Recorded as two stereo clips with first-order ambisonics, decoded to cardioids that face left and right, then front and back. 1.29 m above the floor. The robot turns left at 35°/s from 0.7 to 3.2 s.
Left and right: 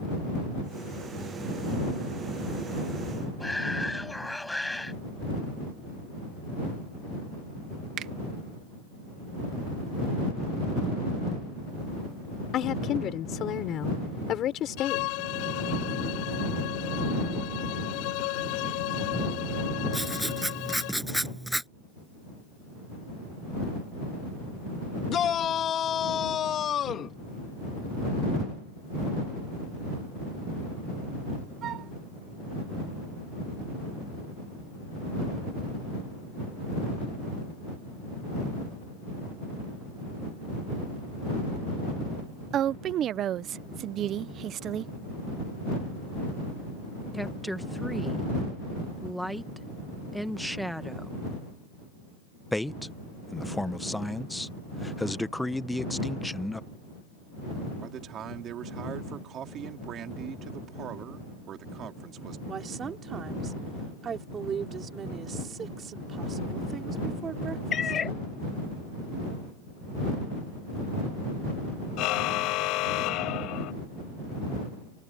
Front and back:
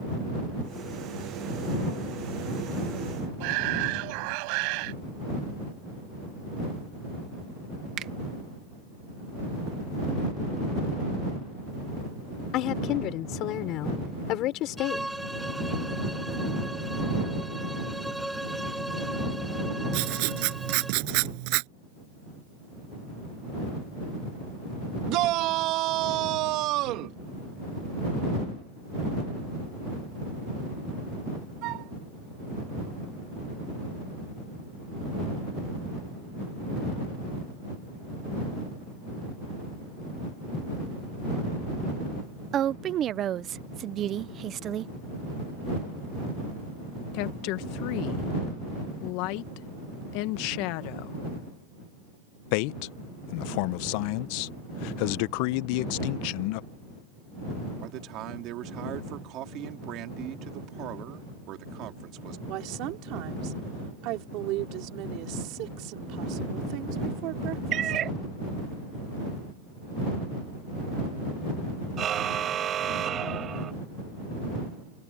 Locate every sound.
3.4 s a shout: 175° left
8.0 s a finger snap: 135° right
12.5 s a woman speaking: 40° left
14.8 s a violin: 95° left
19.9 s writing: straight behind
25.1 s a shout: 150° left
31.6 s a flute: 145° right
42.5 s a woman speaking: 135° right
47.1 s a woman speaking: straight ahead
52.5 s a man speaking: 5° left
57.8 s a man speaking: 145° right
62.5 s a woman speaking: 155° right
67.7 s a cat meowing: 145° left
72.0 s a car horn: 120° left